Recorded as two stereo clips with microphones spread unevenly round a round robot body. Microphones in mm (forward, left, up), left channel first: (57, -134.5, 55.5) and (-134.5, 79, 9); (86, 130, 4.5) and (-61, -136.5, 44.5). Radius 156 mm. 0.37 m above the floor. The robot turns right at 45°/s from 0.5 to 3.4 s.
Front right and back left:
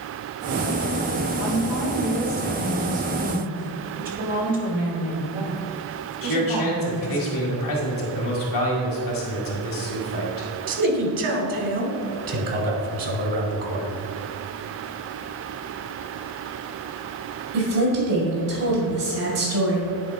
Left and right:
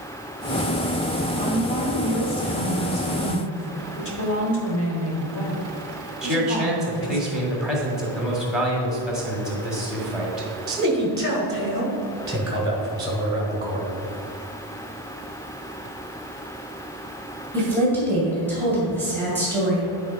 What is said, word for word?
Your chance had placed me in the presence of the most valuable specimens of this zoophyte. Sneaky telltale, Tink called out from somewhere around the corner. We fled to David and told him the sad story.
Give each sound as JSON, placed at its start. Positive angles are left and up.
{"t": 1.4, "sound": "a woman speaking", "azimuth_deg": -5, "distance_m": 1.9}
{"t": 6.2, "sound": "a man speaking", "azimuth_deg": -30, "distance_m": 1.9}
{"t": 10.7, "sound": "a man speaking", "azimuth_deg": 160, "distance_m": 1.8}
{"t": 17.5, "sound": "a woman speaking", "azimuth_deg": 140, "distance_m": 2.5}